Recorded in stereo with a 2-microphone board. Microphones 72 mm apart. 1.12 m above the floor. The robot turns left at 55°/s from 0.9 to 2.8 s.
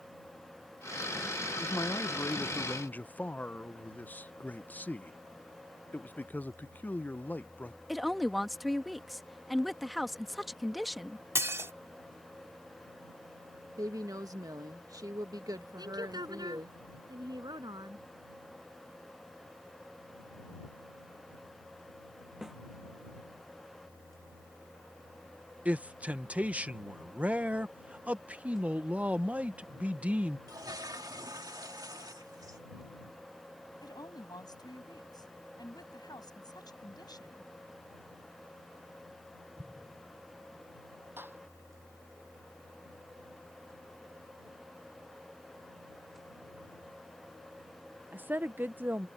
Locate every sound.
1.6 s a man speaking: 100° left; by 7.8 s 30° left
7.9 s a woman speaking: centre (ahead or behind)
11.3 s dishes clattering: 40° right (ahead or behind)
13.8 s a woman speaking: 60° right (ahead or behind)
15.8 s a woman speaking: 70° right (ahead or behind)
22.4 s a snare drum: 5° right (ahead or behind)
25.6 s a man speaking: 20° right (ahead or behind)
30.5 s a toilet flushing: 65° right (ahead or behind)
33.8 s a woman speaking: 70° left (ahead or behind)
39.6 s an explosion: 30° right (ahead or behind)
41.2 s a gunshot: 30° right (ahead or behind)
48.1 s a woman speaking: 25° right (ahead or behind)